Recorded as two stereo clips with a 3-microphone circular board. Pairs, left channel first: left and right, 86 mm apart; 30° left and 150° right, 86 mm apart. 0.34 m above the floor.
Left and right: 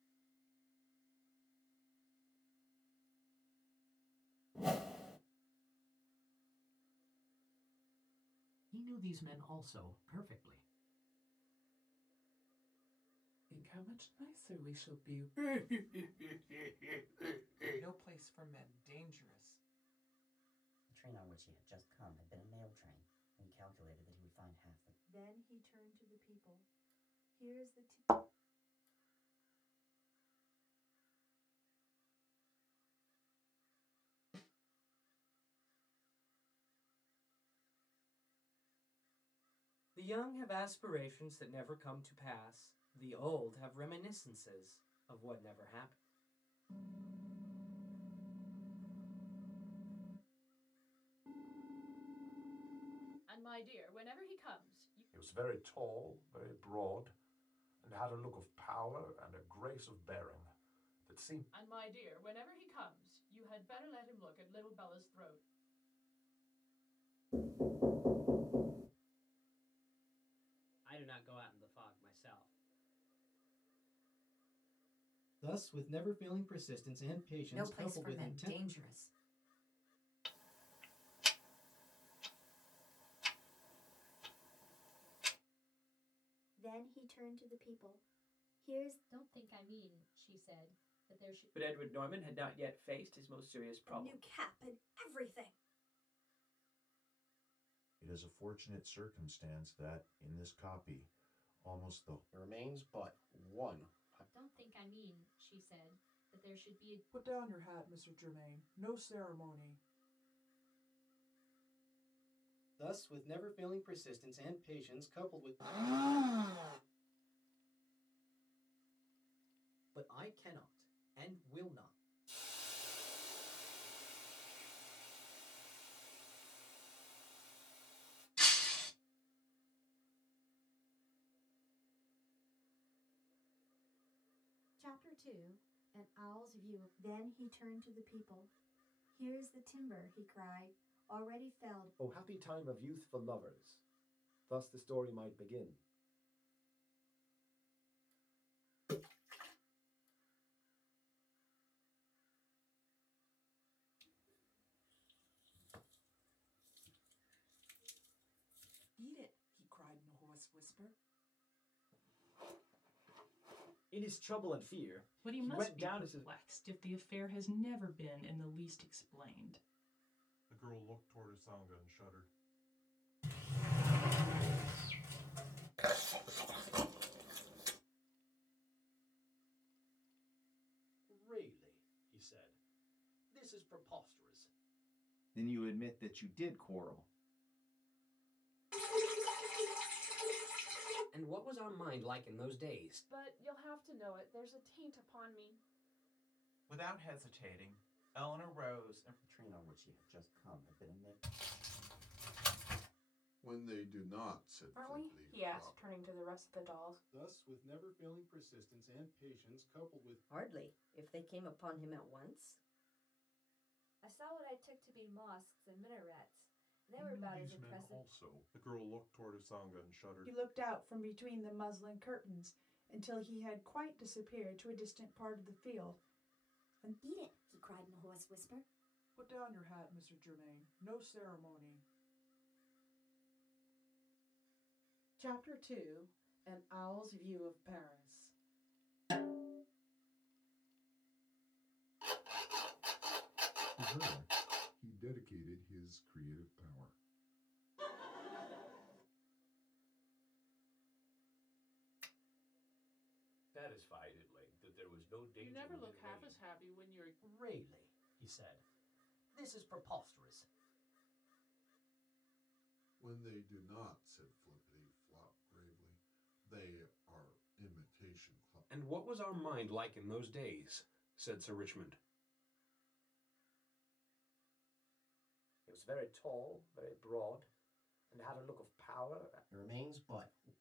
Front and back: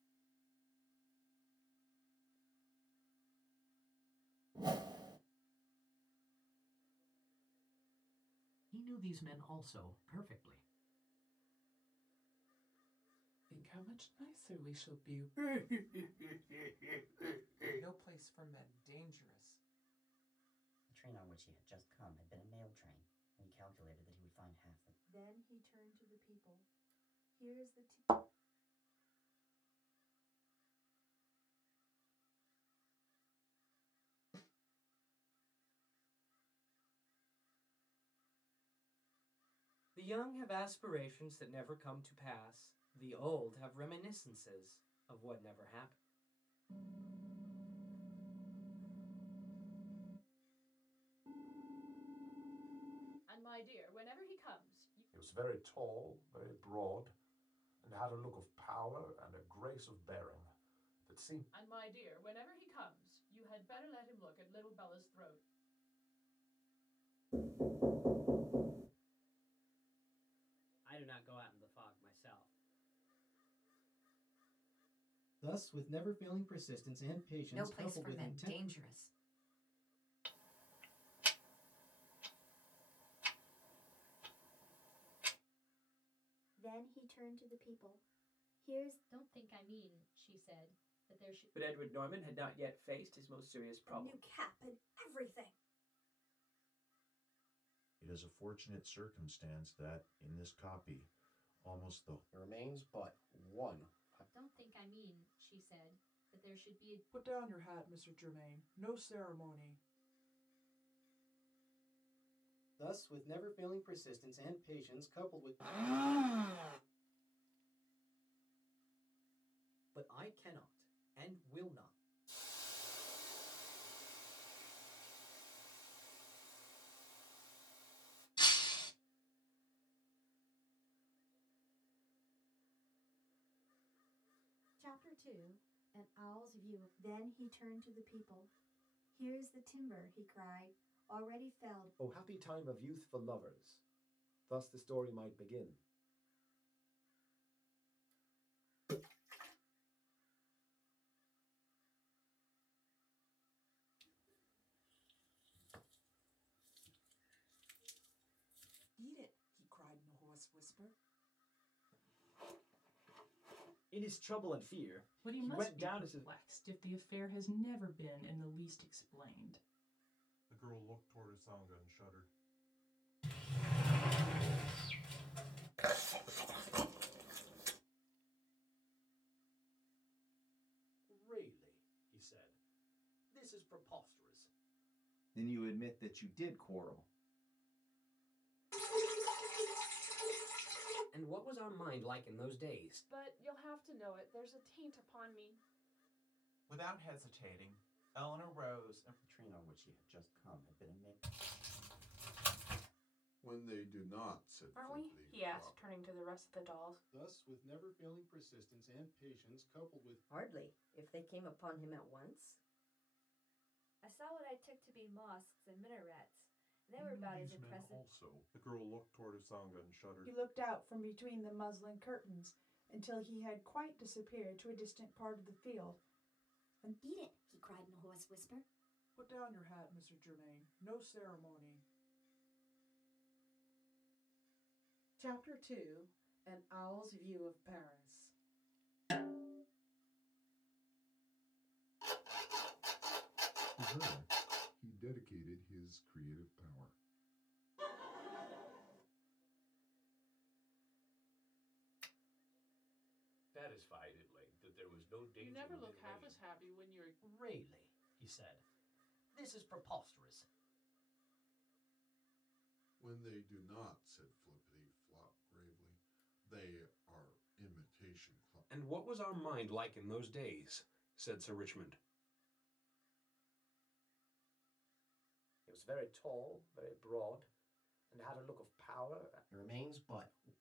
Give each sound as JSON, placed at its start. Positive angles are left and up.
{"t": 4.5, "sound": "a whoosh", "azimuth_deg": -175, "distance_m": 0.5}
{"t": 8.7, "sound": "a man speaking", "azimuth_deg": -55, "distance_m": 1.9}
{"t": 13.5, "sound": "a woman speaking", "azimuth_deg": -70, "distance_m": 1.0}
{"t": 15.4, "sound": "laughter", "azimuth_deg": -175, "distance_m": 1.4}
{"t": 17.8, "sound": "a woman speaking", "azimuth_deg": 15, "distance_m": 1.2}
{"t": 20.9, "sound": "a man speaking", "azimuth_deg": -50, "distance_m": 1.8}
{"t": 25.1, "sound": "a woman speaking", "azimuth_deg": -135, "distance_m": 1.5}
{"t": 28.1, "sound": "a thud", "azimuth_deg": -140, "distance_m": 0.8}
{"t": 34.3, "sound": "a snare drum", "azimuth_deg": 0, "distance_m": 0.6}
{"t": 40.0, "sound": "a man speaking", "azimuth_deg": 100, "distance_m": 0.9}
{"t": 46.7, "sound": "typing on a keyboard", "azimuth_deg": -160, "distance_m": 1.0}
{"t": 53.3, "sound": "a woman speaking", "azimuth_deg": 5, "distance_m": 1.3}
{"t": 55.1, "sound": "a man speaking", "azimuth_deg": -150, "distance_m": 1.6}
{"t": 61.5, "sound": "a woman speaking", "azimuth_deg": 5, "distance_m": 1.5}
{"t": 67.3, "sound": "knocking", "azimuth_deg": -110, "distance_m": 0.8}
{"t": 70.8, "sound": "a man speaking", "azimuth_deg": 25, "distance_m": 0.8}
{"t": 75.4, "sound": "a man speaking", "azimuth_deg": 50, "distance_m": 1.2}
{"t": 77.5, "sound": "a woman speaking", "azimuth_deg": -45, "distance_m": 2.0}
{"t": 80.2, "sound": "ticking", "azimuth_deg": -170, "distance_m": 0.5}
{"t": 86.6, "sound": "a woman speaking", "azimuth_deg": -10, "distance_m": 0.9}
{"t": 89.1, "sound": "a woman speaking", "azimuth_deg": -80, "distance_m": 1.6}
{"t": 91.5, "sound": "a man speaking", "azimuth_deg": -145, "distance_m": 1.1}
{"t": 93.9, "sound": "a woman speaking", "azimuth_deg": 0, "distance_m": 1.8}
{"t": 98.0, "sound": "a man speaking", "azimuth_deg": -45, "distance_m": 2.0}
{"t": 102.3, "sound": "a man speaking", "azimuth_deg": -20, "distance_m": 1.8}
{"t": 104.3, "sound": "a woman speaking", "azimuth_deg": -135, "distance_m": 1.8}
{"t": 107.1, "sound": "a woman speaking", "azimuth_deg": -70, "distance_m": 1.7}
{"t": 112.8, "sound": "a man speaking", "azimuth_deg": 0, "distance_m": 1.4}
{"t": 115.6, "sound": "a blender", "azimuth_deg": -80, "distance_m": 0.5}
{"t": 120.0, "sound": "a man speaking", "azimuth_deg": -105, "distance_m": 1.1}
{"t": 122.3, "sound": "a hiss", "azimuth_deg": -10, "distance_m": 1.5}
{"t": 128.4, "sound": "breaking glass", "azimuth_deg": 10, "distance_m": 1.3}
{"t": 134.8, "sound": "a woman speaking", "azimuth_deg": 180, "distance_m": 1.7}
{"t": 137.0, "sound": "a woman speaking", "azimuth_deg": -130, "distance_m": 1.8}
{"t": 142.0, "sound": "a man speaking", "azimuth_deg": -90, "distance_m": 0.9}
{"t": 148.9, "sound": "a splash", "azimuth_deg": -130, "distance_m": 1.6}
{"t": 154.0, "sound": "crushing", "azimuth_deg": -60, "distance_m": 1.9}
{"t": 159.0, "sound": "a woman speaking", "azimuth_deg": -135, "distance_m": 1.0}
{"t": 161.9, "sound": "a drawer", "azimuth_deg": -60, "distance_m": 1.6}
{"t": 163.9, "sound": "a man speaking", "azimuth_deg": 60, "distance_m": 0.9}
{"t": 165.2, "sound": "a woman speaking", "azimuth_deg": 5, "distance_m": 1.6}
{"t": 170.5, "sound": "a man speaking", "azimuth_deg": -160, "distance_m": 1.5}
{"t": 173.2, "sound": "a sliding door", "azimuth_deg": -50, "distance_m": 2.0}
{"t": 175.8, "sound": "chewing", "azimuth_deg": -110, "distance_m": 0.5}
{"t": 181.1, "sound": "a man speaking", "azimuth_deg": -15, "distance_m": 1.4}
{"t": 185.3, "sound": "a man speaking", "azimuth_deg": 25, "distance_m": 1.2}
{"t": 188.7, "sound": "dripping", "azimuth_deg": -15, "distance_m": 2.0}
{"t": 191.1, "sound": "a man speaking", "azimuth_deg": -15, "distance_m": 1.8}
{"t": 193.1, "sound": "a woman speaking", "azimuth_deg": -65, "distance_m": 1.6}
{"t": 196.7, "sound": "a woman speaking", "azimuth_deg": -155, "distance_m": 1.7}
{"t": 199.2, "sound": "a man speaking", "azimuth_deg": -75, "distance_m": 1.2}
{"t": 201.2, "sound": "sawing", "azimuth_deg": 165, "distance_m": 1.5}
{"t": 203.4, "sound": "a man speaking", "azimuth_deg": -15, "distance_m": 1.1}
{"t": 204.8, "sound": "a woman speaking", "azimuth_deg": -65, "distance_m": 1.8}
{"t": 207.1, "sound": "a man speaking", "azimuth_deg": -45, "distance_m": 1.7}
{"t": 210.3, "sound": "a woman speaking", "azimuth_deg": 5, "distance_m": 1.2}
{"t": 214.0, "sound": "a woman speaking", "azimuth_deg": -90, "distance_m": 1.2}
{"t": 217.0, "sound": "a man speaking", "azimuth_deg": 30, "distance_m": 1.5}
{"t": 218.5, "sound": "a man speaking", "azimuth_deg": 35, "distance_m": 0.8}
{"t": 220.2, "sound": "a woman speaking", "azimuth_deg": -15, "distance_m": 1.3}
{"t": 227.0, "sound": "a woman speaking", "azimuth_deg": -50, "distance_m": 1.7}
{"t": 229.2, "sound": "a woman speaking", "azimuth_deg": -25, "distance_m": 1.0}
{"t": 235.2, "sound": "a woman speaking", "azimuth_deg": -140, "distance_m": 1.4}
{"t": 239.1, "sound": "a snare drum", "azimuth_deg": -65, "distance_m": 1.5}
{"t": 242.0, "sound": "an alarm clock", "azimuth_deg": -20, "distance_m": 1.3}
{"t": 243.8, "sound": "a man speaking", "azimuth_deg": -90, "distance_m": 1.8}
{"t": 247.8, "sound": "laughter", "azimuth_deg": 155, "distance_m": 0.9}
{"t": 252.0, "sound": "a finger snap", "azimuth_deg": -35, "distance_m": 1.7}
{"t": 253.5, "sound": "a man speaking", "azimuth_deg": 135, "distance_m": 1.3}
{"t": 255.4, "sound": "a woman speaking", "azimuth_deg": 140, "distance_m": 0.9}
{"t": 257.2, "sound": "a man speaking", "azimuth_deg": -55, "distance_m": 2.0}
{"t": 263.0, "sound": "a man speaking", "azimuth_deg": -65, "distance_m": 2.0}
{"t": 268.7, "sound": "a man speaking", "azimuth_deg": -40, "distance_m": 0.9}
{"t": 275.7, "sound": "a man speaking", "azimuth_deg": 105, "distance_m": 0.9}
{"t": 279.5, "sound": "a man speaking", "azimuth_deg": -60, "distance_m": 2.0}